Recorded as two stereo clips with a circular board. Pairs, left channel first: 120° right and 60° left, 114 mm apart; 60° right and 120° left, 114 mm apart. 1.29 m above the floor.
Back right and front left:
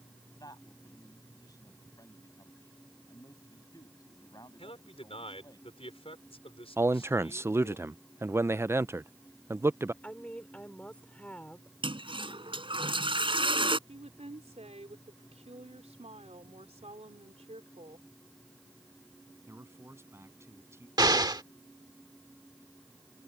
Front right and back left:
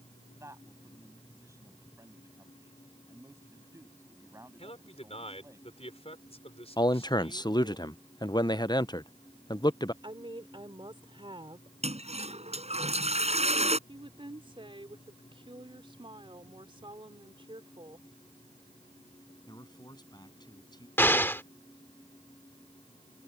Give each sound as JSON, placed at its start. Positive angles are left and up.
{"t": 0.4, "sound": "a man speaking", "azimuth_deg": -175}
{"t": 4.6, "sound": "a man speaking", "azimuth_deg": -85}
{"t": 6.8, "sound": "a man speaking", "azimuth_deg": -10}
{"t": 10.0, "sound": "a woman speaking", "azimuth_deg": 160}
{"t": 11.8, "sound": "a toilet flushing", "azimuth_deg": 100}
{"t": 13.9, "sound": "a woman speaking", "azimuth_deg": 80}
{"t": 19.5, "sound": "a man speaking", "azimuth_deg": -10}
{"t": 21.0, "sound": "an explosion", "azimuth_deg": 10}